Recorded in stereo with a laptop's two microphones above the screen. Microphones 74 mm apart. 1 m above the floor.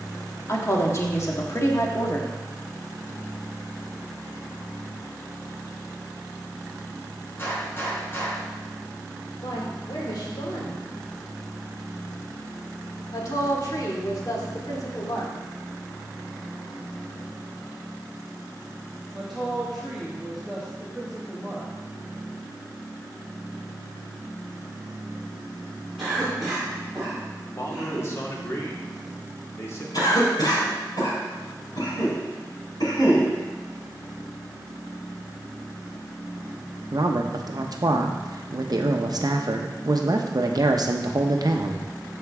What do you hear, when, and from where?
0.5 s a woman speaking: 40° left (ahead or behind), 1.6 m
7.4 s a gunshot: 30° left (ahead or behind), 2.5 m
9.4 s a woman speaking: 75° left (ahead or behind), 2.5 m
13.1 s a woman speaking: 55° left (ahead or behind), 2 m
19.1 s a woman speaking: centre (ahead or behind), 1.0 m
26.0 s a cough: 5° right (ahead or behind), 2.5 m
27.6 s a man speaking: 40° left (ahead or behind), 2 m
29.9 s a cough: 65° left (ahead or behind), 4.5 m
36.9 s a man speaking: 60° right (ahead or behind), 0.9 m